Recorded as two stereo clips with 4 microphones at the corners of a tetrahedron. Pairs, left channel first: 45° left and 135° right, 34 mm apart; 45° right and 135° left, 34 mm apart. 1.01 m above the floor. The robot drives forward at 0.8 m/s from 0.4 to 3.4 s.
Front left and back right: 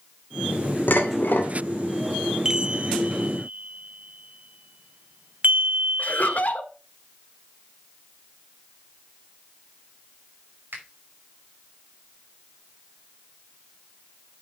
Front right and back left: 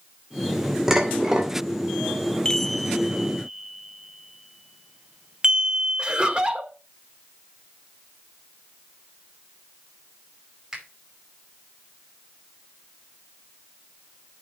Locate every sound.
0.9 s dishes clattering: 55° left, 2 m; by 1.5 s 65° left, 1.9 m
2.5 s a chime: 90° right, 0.5 m; by 6.4 s 160° right, 0.9 m
6.0 s laughter: 80° left, 1.3 m
10.7 s a finger snap: 155° right, 5 m